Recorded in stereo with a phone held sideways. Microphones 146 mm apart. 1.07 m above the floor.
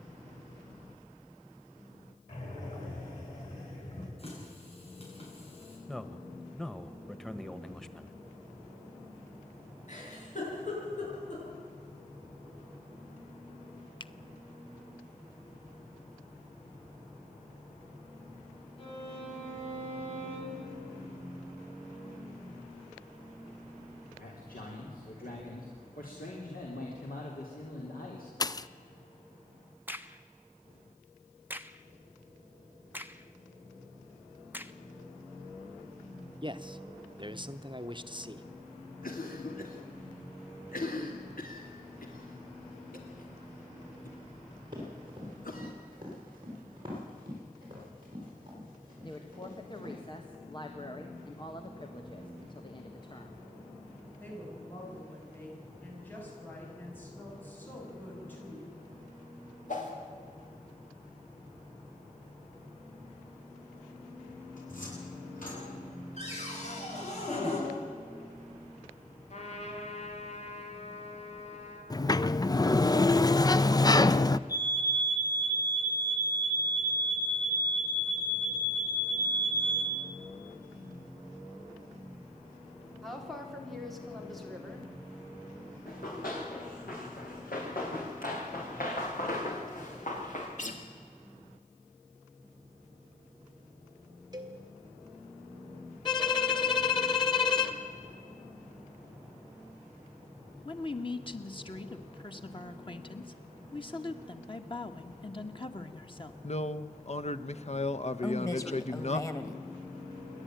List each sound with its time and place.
2.3 s breathing: 55° left (ahead or behind), 10 m
4.2 s a running tap: 40° left (ahead or behind), 8 m
5.9 s a man speaking: 5° left (ahead or behind), 1.3 m
9.9 s a giggle: 55° left (ahead or behind), 7.5 m
14.0 s a finger snap: 35° left (ahead or behind), 0.6 m
18.8 s a violin: 40° left (ahead or behind), 7 m
24.2 s a man speaking: 80° left, 3.5 m
28.4 s a pop: 25° left (ahead or behind), 0.5 m
29.9 s a crack: 15° right (ahead or behind), 0.8 m
36.4 s a man speaking: 35° right (ahead or behind), 0.9 m
39.0 s a cough: 75° left (ahead or behind), 2.5 m
44.7 s running footsteps: 35° right (ahead or behind), 9 m
49.0 s a woman speaking: 35° left (ahead or behind), 1.5 m
54.2 s a woman speaking: 15° left (ahead or behind), 7.5 m
59.7 s a whoosh: 60° left (ahead or behind), 4 m
64.6 s a cupboard door: 70° left (ahead or behind), 9 m
66.2 s a cupboard door: 50° left (ahead or behind), 7.5 m
69.3 s a trumpet: 50° left (ahead or behind), 3.5 m
71.9 s a sliding door: 25° left (ahead or behind), 0.5 m
74.5 s a fire alarm: 25° left (ahead or behind), 5.5 m
83.0 s a woman speaking: centre (ahead or behind), 3.5 m
85.8 s running footsteps: 85° left, 10 m; by 90.5 s 60° left (ahead or behind), 4.5 m
90.6 s a guitar: 60° left (ahead or behind), 2.5 m
94.3 s a cowbell: 30° right (ahead or behind), 2.5 m
96.0 s a violin: 30° left (ahead or behind), 2 m
100.7 s a woman speaking: 35° left (ahead or behind), 1.6 m
106.4 s a man speaking: 50° left (ahead or behind), 0.8 m
108.2 s a woman speaking: 20° left (ahead or behind), 1.9 m